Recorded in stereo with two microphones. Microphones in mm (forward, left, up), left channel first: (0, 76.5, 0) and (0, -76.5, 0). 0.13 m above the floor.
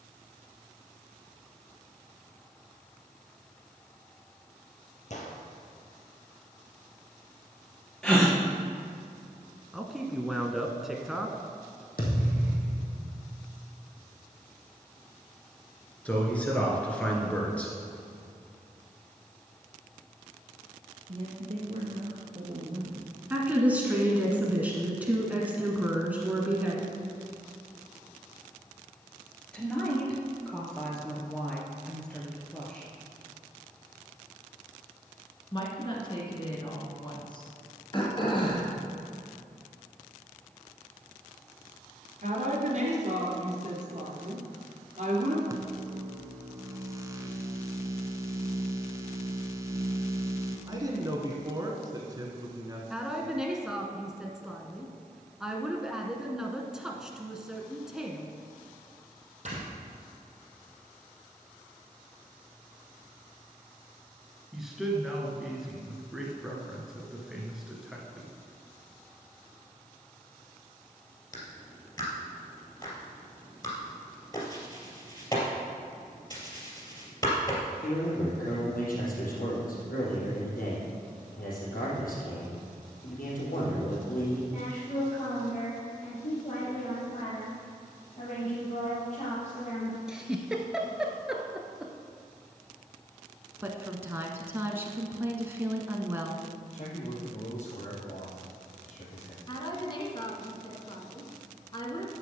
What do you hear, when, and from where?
5.1 s a gunshot: 55° left (ahead or behind), 1.6 m
8.0 s a gasp: 5° left (ahead or behind), 2 m
9.7 s a man speaking: centre (ahead or behind), 1.1 m
12.0 s a thud: 75° left (ahead or behind), 2.5 m
16.1 s a man speaking: 10° left (ahead or behind), 2 m
21.1 s a woman speaking: 40° right (ahead or behind), 1.7 m
23.3 s a woman speaking: 10° right (ahead or behind), 1.4 m
29.5 s a woman speaking: 5° left (ahead or behind), 2 m
35.5 s a woman speaking: 30° left (ahead or behind), 1.6 m
37.9 s throat clearing: 30° left (ahead or behind), 2 m
42.2 s a woman speaking: 55° right (ahead or behind), 2.5 m
45.5 s a microwave: 20° right (ahead or behind), 0.8 m
50.7 s a man speaking: 25° right (ahead or behind), 1.5 m
52.9 s a woman speaking: 5° right (ahead or behind), 1.3 m
59.5 s snoring: 50° right (ahead or behind), 3.5 m
64.5 s a man speaking: 5° right (ahead or behind), 2 m
71.3 s a clap: 25° left (ahead or behind), 3 m
77.8 s a man speaking: 70° left (ahead or behind), 4 m
84.5 s a woman speaking: 55° left (ahead or behind), 3 m
90.1 s a giggle: 5° right (ahead or behind), 1.1 m
93.6 s a woman speaking: 15° right (ahead or behind), 1.1 m
96.7 s a man speaking: 50° left (ahead or behind), 3.5 m
99.5 s a woman speaking: 30° left (ahead or behind), 1.6 m